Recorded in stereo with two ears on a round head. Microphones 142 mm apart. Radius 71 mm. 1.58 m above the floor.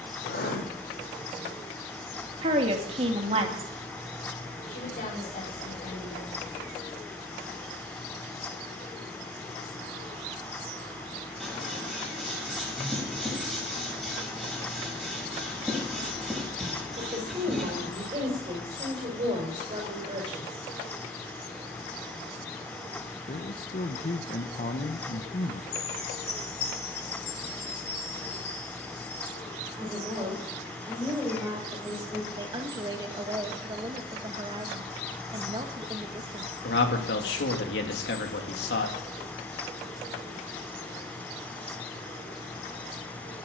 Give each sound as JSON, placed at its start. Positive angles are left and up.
{"t": 0.2, "sound": "writing", "side_deg": 65, "distance_m": 4.0}
{"t": 2.4, "sound": "a woman speaking", "side_deg": -40, "distance_m": 2.5}
{"t": 4.7, "sound": "a woman speaking", "side_deg": 50, "distance_m": 7.0}
{"t": 11.4, "sound": "scissors", "side_deg": 0, "distance_m": 6.5}
{"t": 17.0, "sound": "a woman speaking", "side_deg": -35, "distance_m": 5.5}
{"t": 23.3, "sound": "a man speaking", "side_deg": 50, "distance_m": 1.0}
{"t": 25.7, "sound": "a chime", "side_deg": 40, "distance_m": 6.0}
{"t": 29.8, "sound": "a woman speaking", "side_deg": -15, "distance_m": 6.5}
{"t": 32.4, "sound": "a woman speaking", "side_deg": -30, "distance_m": 2.0}
{"t": 36.6, "sound": "a man speaking", "side_deg": 75, "distance_m": 2.5}